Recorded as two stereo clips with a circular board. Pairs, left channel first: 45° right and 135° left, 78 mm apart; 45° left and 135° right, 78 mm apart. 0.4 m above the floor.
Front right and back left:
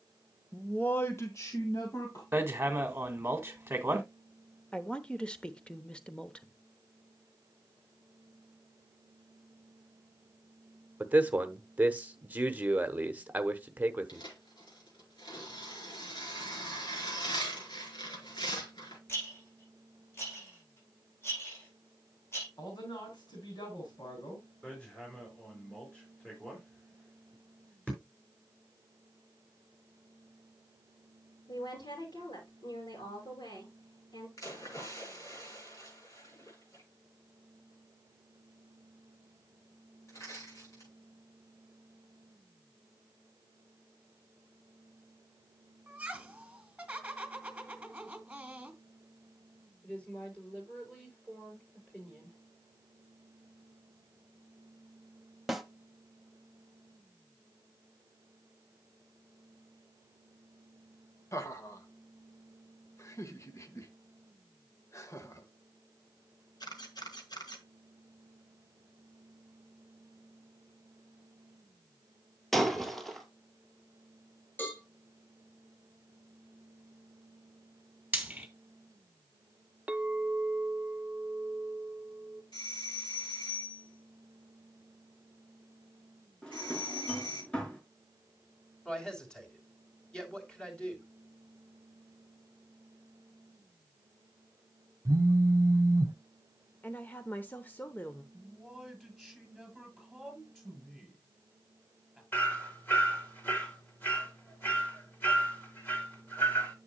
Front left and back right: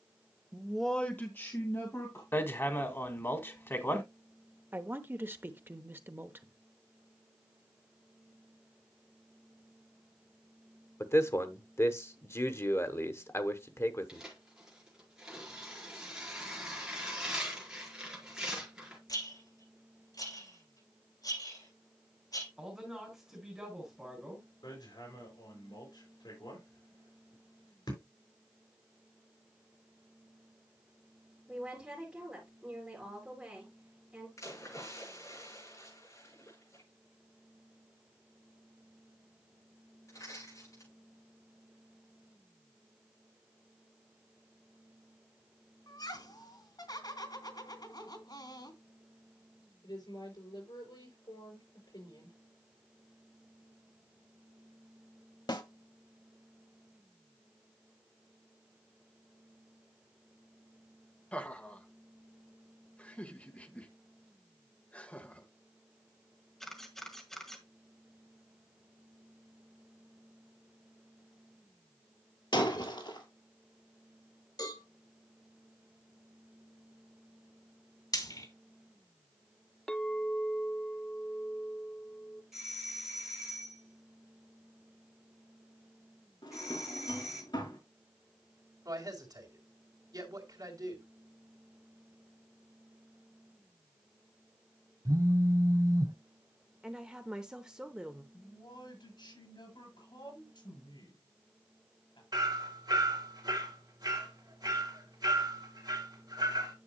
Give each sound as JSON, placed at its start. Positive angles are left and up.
{"t": 0.5, "sound": "a man speaking", "azimuth_deg": -140, "distance_m": 0.8}
{"t": 2.3, "sound": "hammering", "azimuth_deg": 85, "distance_m": 1.5}
{"t": 4.7, "sound": "a man speaking", "azimuth_deg": -110, "distance_m": 0.9}
{"t": 11.0, "sound": "a man speaking", "azimuth_deg": 75, "distance_m": 1.0}
{"t": 14.1, "sound": "tearing paper", "azimuth_deg": -55, "distance_m": 4.5}
{"t": 19.1, "sound": "a rattle", "azimuth_deg": 10, "distance_m": 8.0}
{"t": 22.6, "sound": "a man speaking", "azimuth_deg": -50, "distance_m": 4.5}
{"t": 24.6, "sound": "hammering", "azimuth_deg": 25, "distance_m": 5.5}
{"t": 31.5, "sound": "a woman speaking", "azimuth_deg": -55, "distance_m": 6.0}
{"t": 34.4, "sound": "a splash", "azimuth_deg": 0, "distance_m": 8.5}
{"t": 40.1, "sound": "crushing", "azimuth_deg": 5, "distance_m": 7.5}
{"t": 45.9, "sound": "laughter", "azimuth_deg": 60, "distance_m": 2.5}
{"t": 49.8, "sound": "a woman speaking", "azimuth_deg": 25, "distance_m": 7.0}
{"t": 55.5, "sound": "a snare drum", "azimuth_deg": 45, "distance_m": 1.2}
{"t": 61.3, "sound": "laughter", "azimuth_deg": -20, "distance_m": 1.3}
{"t": 66.6, "sound": "a camera shutter", "azimuth_deg": -40, "distance_m": 1.7}
{"t": 72.5, "sound": "breaking glass", "azimuth_deg": 40, "distance_m": 1.6}
{"t": 74.6, "sound": "a cowbell", "azimuth_deg": 20, "distance_m": 4.0}
{"t": 78.1, "sound": "frying", "azimuth_deg": 65, "distance_m": 2.0}
{"t": 79.9, "sound": "a clink", "azimuth_deg": 110, "distance_m": 0.7}
{"t": 82.5, "sound": "a doorbell", "azimuth_deg": -50, "distance_m": 6.0}
{"t": 86.4, "sound": "a drawer", "azimuth_deg": 30, "distance_m": 2.0}
{"t": 88.8, "sound": "a man speaking", "azimuth_deg": -120, "distance_m": 2.5}
{"t": 95.0, "sound": "a phone buzzing", "azimuth_deg": -170, "distance_m": 1.1}
{"t": 96.8, "sound": "a woman speaking", "azimuth_deg": -70, "distance_m": 0.8}
{"t": 98.3, "sound": "a man speaking", "azimuth_deg": 40, "distance_m": 6.0}
{"t": 102.3, "sound": "hammering", "azimuth_deg": -110, "distance_m": 2.5}